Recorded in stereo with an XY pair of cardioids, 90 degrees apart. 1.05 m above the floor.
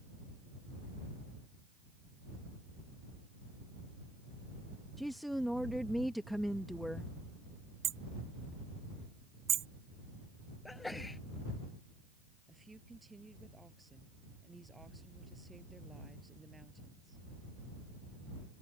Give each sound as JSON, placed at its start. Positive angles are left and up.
{"t": 5.0, "sound": "a woman speaking", "azimuth_deg": 0}
{"t": 7.8, "sound": "hammering", "azimuth_deg": -65}
{"t": 10.7, "sound": "a sneeze", "azimuth_deg": 20}
{"t": 12.5, "sound": "a woman speaking", "azimuth_deg": -15}